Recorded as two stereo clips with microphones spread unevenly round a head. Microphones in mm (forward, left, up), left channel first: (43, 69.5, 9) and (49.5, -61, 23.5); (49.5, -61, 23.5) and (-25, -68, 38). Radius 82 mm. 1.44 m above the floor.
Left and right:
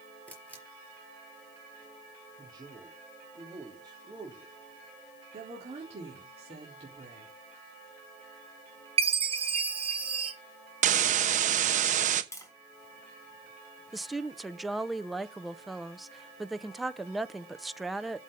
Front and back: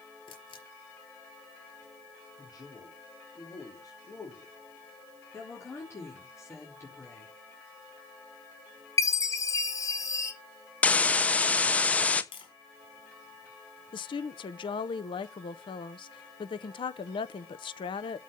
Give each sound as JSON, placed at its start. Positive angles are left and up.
{"t": 0.3, "sound": "a camera shutter", "azimuth_deg": 10, "distance_m": 4.5}
{"t": 2.4, "sound": "a man speaking", "azimuth_deg": -30, "distance_m": 3.0}
{"t": 5.3, "sound": "a woman speaking", "azimuth_deg": -45, "distance_m": 4.0}
{"t": 9.0, "sound": "a chime", "azimuth_deg": -45, "distance_m": 1.9}
{"t": 10.8, "sound": "a hiss", "azimuth_deg": -70, "distance_m": 1.2}
{"t": 12.3, "sound": "tapping", "azimuth_deg": 25, "distance_m": 4.0}
{"t": 13.9, "sound": "a woman speaking", "azimuth_deg": 0, "distance_m": 0.9}